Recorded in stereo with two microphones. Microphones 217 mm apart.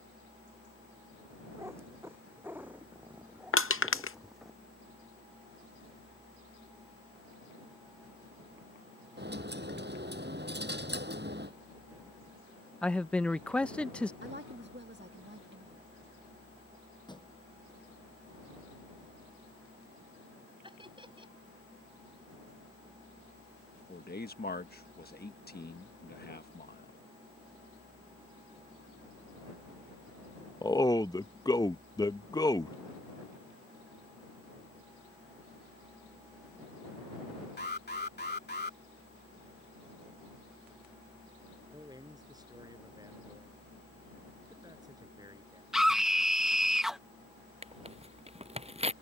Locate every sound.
1.6 s a cat meowing: 10° right (ahead or behind); by 4.5 s centre (ahead or behind)
3.5 s crushing: 65° left (ahead or behind)
9.2 s a dropped coin: 50° right (ahead or behind)
12.8 s a man speaking: 5° left (ahead or behind)
14.2 s a woman speaking: 50° right (ahead or behind)
17.1 s a thud: 20° left (ahead or behind)
20.6 s laughter: 20° right (ahead or behind)
23.9 s a man speaking: 45° left (ahead or behind)
30.6 s a man speaking: 15° left (ahead or behind)
37.6 s an alarm: 45° left (ahead or behind)
41.7 s a man speaking: 15° right (ahead or behind)
45.7 s a scream: centre (ahead or behind)
47.6 s tearing paper: 25° right (ahead or behind)